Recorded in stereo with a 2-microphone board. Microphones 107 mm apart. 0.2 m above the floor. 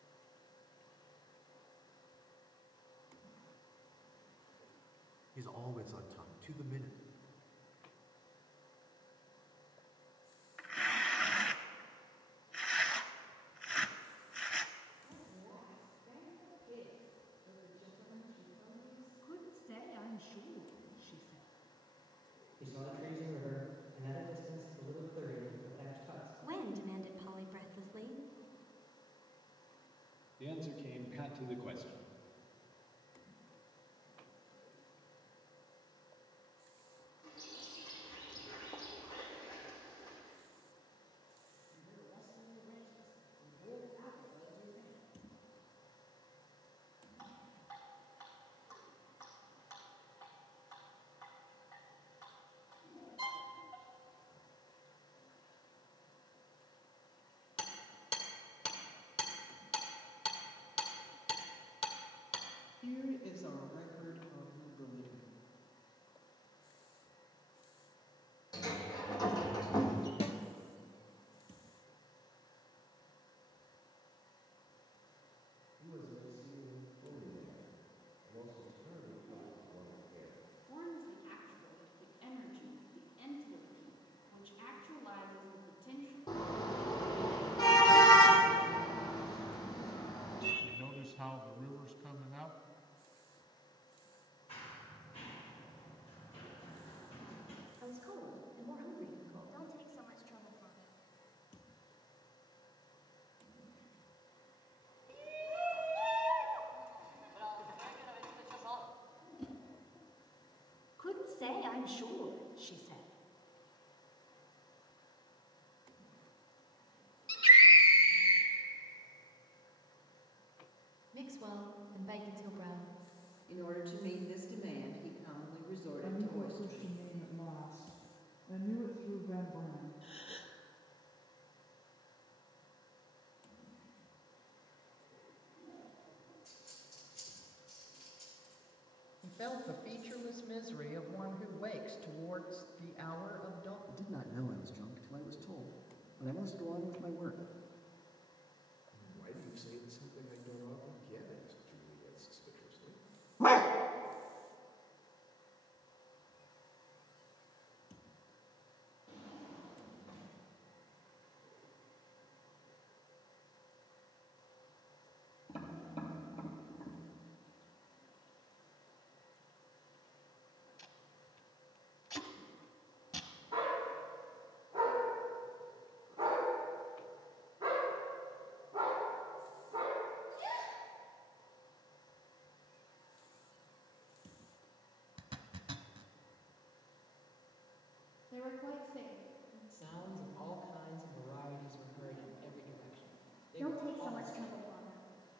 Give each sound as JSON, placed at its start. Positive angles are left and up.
{"t": 5.3, "sound": "a man speaking", "side_deg": -20, "distance_m": 1.4}
{"t": 10.6, "sound": "tearing paper", "side_deg": 10, "distance_m": 0.7}
{"t": 15.0, "sound": "a woman speaking", "side_deg": -30, "distance_m": 3.5}
{"t": 19.2, "sound": "a woman speaking", "side_deg": 40, "distance_m": 2.5}
{"t": 22.6, "sound": "a man speaking", "side_deg": -20, "distance_m": 4.5}
{"t": 26.4, "sound": "a woman speaking", "side_deg": -30, "distance_m": 1.3}
{"t": 30.4, "sound": "a man speaking", "side_deg": -5, "distance_m": 3.0}
{"t": 37.2, "sound": "a bird", "side_deg": 45, "distance_m": 3.5}
{"t": 41.7, "sound": "a man speaking", "side_deg": 30, "distance_m": 3.5}
{"t": 45.2, "sound": "a whoosh", "side_deg": 50, "distance_m": 5.5}
{"t": 47.2, "sound": "dripping", "side_deg": 30, "distance_m": 3.5}
{"t": 53.2, "sound": "a violin", "side_deg": 65, "distance_m": 0.8}
{"t": 57.6, "sound": "hammering", "side_deg": 65, "distance_m": 2.0}
{"t": 62.8, "sound": "a woman speaking", "side_deg": 75, "distance_m": 4.0}
{"t": 68.5, "sound": "a sliding door", "side_deg": 40, "distance_m": 1.8}
{"t": 70.2, "sound": "a snare drum", "side_deg": 75, "distance_m": 1.0}
{"t": 75.8, "sound": "a man speaking", "side_deg": -30, "distance_m": 4.0}
{"t": 80.7, "sound": "a woman speaking", "side_deg": 60, "distance_m": 5.5}
{"t": 86.3, "sound": "a car horn", "side_deg": 45, "distance_m": 5.0}
{"t": 90.6, "sound": "a man speaking", "side_deg": 0, "distance_m": 1.3}
{"t": 94.5, "sound": "running footsteps", "side_deg": 75, "distance_m": 5.5}
{"t": 97.8, "sound": "a woman speaking", "side_deg": -25, "distance_m": 4.0}
{"t": 99.5, "sound": "a woman speaking", "side_deg": 35, "distance_m": 1.8}
{"t": 105.1, "sound": "a shout", "side_deg": -10, "distance_m": 1.2}
{"t": 109.4, "sound": "a whoosh", "side_deg": 0, "distance_m": 1.6}
{"t": 111.0, "sound": "a woman speaking", "side_deg": 45, "distance_m": 1.9}
{"t": 117.3, "sound": "a scream", "side_deg": -50, "distance_m": 3.5}
{"t": 121.1, "sound": "a woman speaking", "side_deg": -35, "distance_m": 2.5}
{"t": 123.5, "sound": "a woman speaking", "side_deg": 65, "distance_m": 4.5}
{"t": 126.0, "sound": "a woman speaking", "side_deg": 40, "distance_m": 3.0}
{"t": 130.0, "sound": "a gasp", "side_deg": 70, "distance_m": 0.9}
{"t": 136.4, "sound": "a dropped coin", "side_deg": 85, "distance_m": 5.5}
{"t": 139.2, "sound": "a woman speaking", "side_deg": 50, "distance_m": 2.0}
{"t": 143.9, "sound": "a man speaking", "side_deg": 25, "distance_m": 1.5}
{"t": 148.9, "sound": "a man speaking", "side_deg": 65, "distance_m": 3.5}
{"t": 153.4, "sound": "a dog barking", "side_deg": 20, "distance_m": 0.9}
{"t": 159.1, "sound": "a drawer", "side_deg": 60, "distance_m": 5.0}
{"t": 165.5, "sound": "tapping", "side_deg": 70, "distance_m": 3.0}
{"t": 170.8, "sound": "tape being pulled", "side_deg": 35, "distance_m": 1.2}
{"t": 173.5, "sound": "a dog barking", "side_deg": -45, "distance_m": 6.0}
{"t": 180.3, "sound": "a gasp", "side_deg": 40, "distance_m": 3.0}
{"t": 185.2, "sound": "a zipper", "side_deg": -60, "distance_m": 0.6}
{"t": 188.3, "sound": "a woman speaking", "side_deg": 60, "distance_m": 6.5}
{"t": 189.7, "sound": "a woman speaking", "side_deg": 70, "distance_m": 5.0}
{"t": 193.6, "sound": "a woman speaking", "side_deg": 20, "distance_m": 2.0}